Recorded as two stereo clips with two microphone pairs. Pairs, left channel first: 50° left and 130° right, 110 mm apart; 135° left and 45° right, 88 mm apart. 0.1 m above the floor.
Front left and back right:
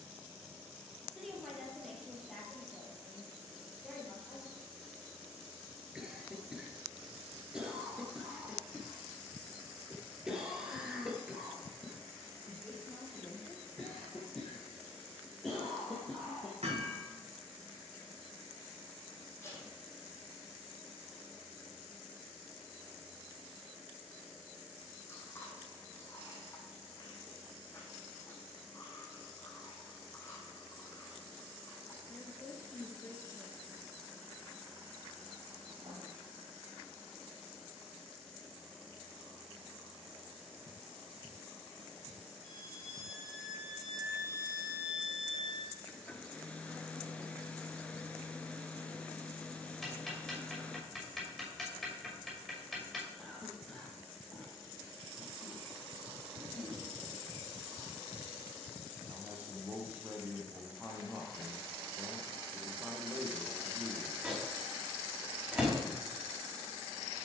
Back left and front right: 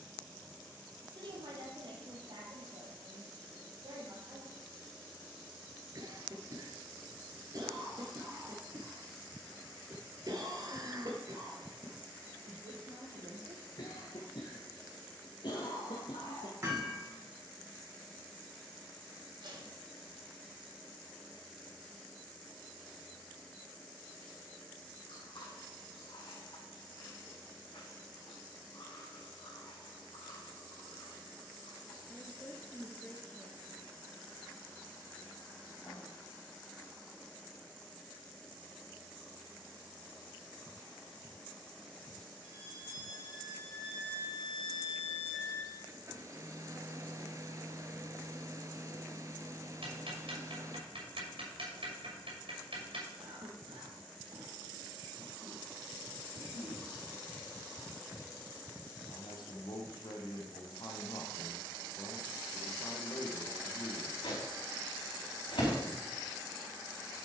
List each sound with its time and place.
1.0 s a woman speaking: 40° right, 3 m
6.0 s a cough: 45° right, 2.5 m
12.4 s a woman speaking: 25° right, 3.5 m
13.8 s a cough: 140° left, 2.5 m
16.6 s hammering: 105° right, 6 m
19.4 s tape being pulled: 15° right, 3.5 m
25.1 s chewing: 115° left, 3.5 m
32.1 s a woman speaking: 85° left, 1.2 m
35.8 s writing: 165° right, 4.5 m
42.4 s a violin: 145° left, 3.5 m
45.9 s a hair dryer: 25° right, 0.7 m
49.8 s ticking: 40° right, 5.5 m
53.2 s a cough: 30° right, 5 m
59.1 s a man speaking: 160° left, 3 m
64.2 s a microwave: 150° left, 5.5 m